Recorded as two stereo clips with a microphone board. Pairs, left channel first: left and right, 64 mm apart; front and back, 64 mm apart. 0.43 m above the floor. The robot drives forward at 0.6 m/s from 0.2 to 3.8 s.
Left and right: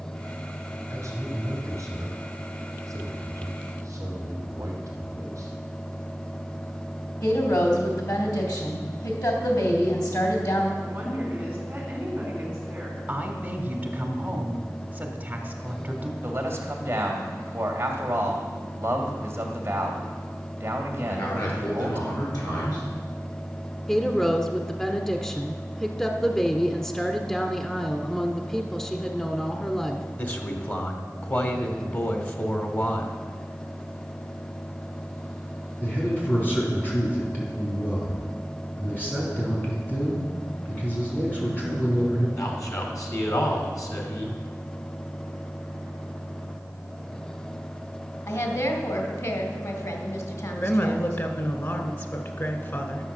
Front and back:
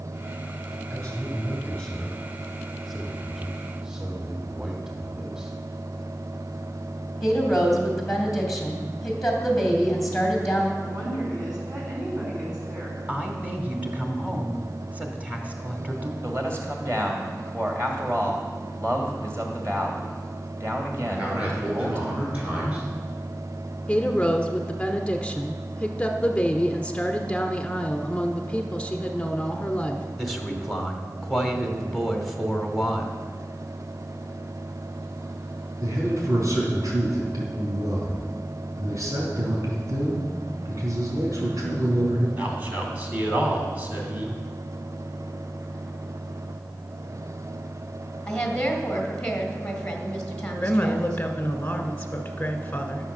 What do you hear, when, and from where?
0.9 s a man speaking: 60° right, 3 m; by 5.6 s 105° right, 2.5 m
7.2 s a woman speaking: 85° left, 3 m
10.8 s a woman speaking: 170° right, 4 m
13.1 s a woman speaking: 135° right, 1.5 m
16.2 s a man speaking: 140° right, 2.5 m
21.0 s a man speaking: 110° left, 6 m
23.9 s a woman speaking: 20° left, 1.0 m
30.2 s a man speaking: 85° left, 1.4 m
35.8 s a man speaking: 150° left, 4 m
42.4 s a man speaking: 115° left, 2.5 m
48.3 s a woman speaking: 80° left, 2.5 m
50.6 s a woman speaking: 60° left, 1.5 m